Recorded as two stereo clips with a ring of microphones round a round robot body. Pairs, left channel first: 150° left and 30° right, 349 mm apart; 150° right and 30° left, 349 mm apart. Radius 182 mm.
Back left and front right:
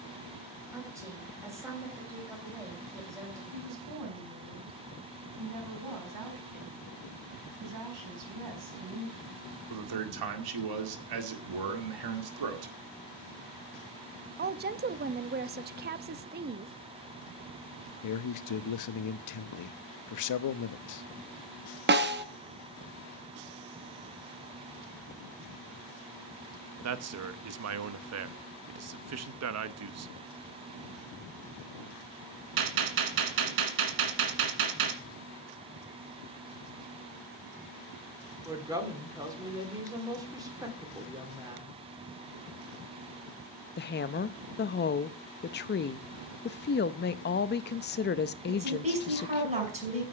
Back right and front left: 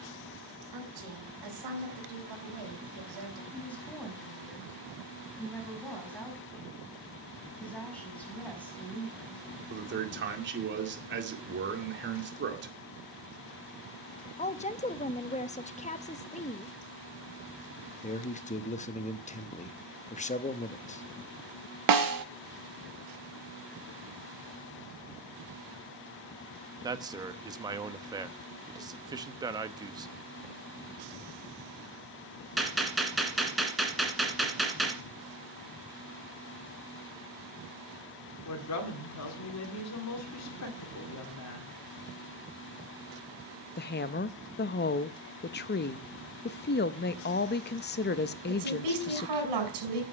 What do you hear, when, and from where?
0.7 s a woman speaking: 50° left, 5 m
3.5 s a woman speaking: 65° right, 4.5 m
9.7 s a man speaking: 25° right, 2 m
14.4 s a woman speaking: 85° right, 0.8 m
18.0 s a man speaking: 145° left, 0.8 m
21.9 s a snare drum: 25° left, 0.8 m
26.8 s a man speaking: 45° right, 0.9 m
32.6 s a gunshot: 60° right, 1.9 m
38.5 s a woman speaking: 110° right, 2.5 m
43.8 s a woman speaking: straight behind, 0.6 m
48.5 s a woman speaking: 40° left, 5.5 m